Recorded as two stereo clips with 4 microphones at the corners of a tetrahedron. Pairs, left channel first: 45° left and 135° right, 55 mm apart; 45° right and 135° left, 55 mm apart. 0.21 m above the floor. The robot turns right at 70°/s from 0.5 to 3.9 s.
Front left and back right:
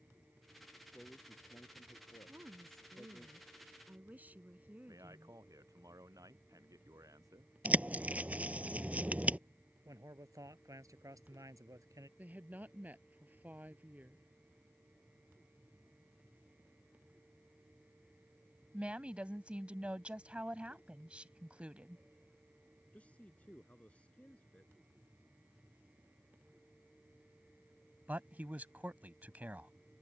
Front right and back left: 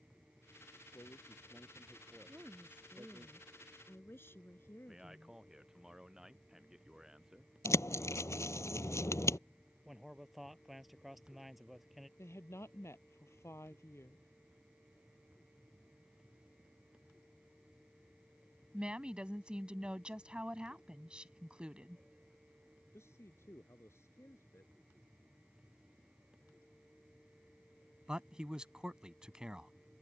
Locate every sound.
0.9 s a man speaking: 35° right; by 3.3 s 130° left
2.3 s a woman speaking: 170° left; by 5.4 s 80° right
4.9 s a man speaking: 145° right
7.7 s a bird: 70° right
9.8 s a man speaking: 135° right
12.2 s a woman speaking: 75° right
18.7 s a woman speaking: 175° right
22.9 s a man speaking: 20° right
28.1 s a man speaking: 165° right